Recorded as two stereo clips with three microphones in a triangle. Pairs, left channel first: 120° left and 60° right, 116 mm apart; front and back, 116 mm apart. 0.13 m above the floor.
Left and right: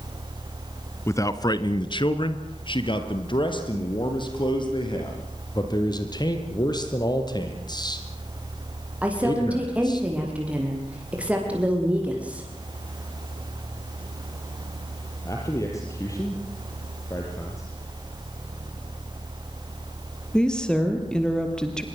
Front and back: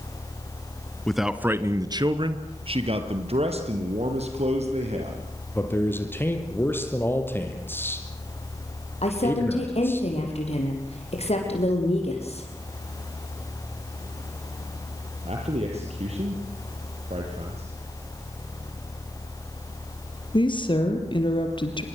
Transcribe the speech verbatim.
Without frightening the children, she got them dressed in the warmest clothes they had. But there is a taint worse than all taints. I seldom take anything after dinner, except a little negus. After the execution? Very fast. Please, sir, interrupted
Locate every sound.
1.1 s a man speaking: 80° left, 1.3 m; by 5.2 s 165° left, 5.5 m
5.5 s a man speaking: 70° left, 4 m
9.0 s a woman speaking: 20° left, 5.5 m
15.2 s a man speaking: straight behind, 3.5 m
20.3 s a woman speaking: 35° left, 3.5 m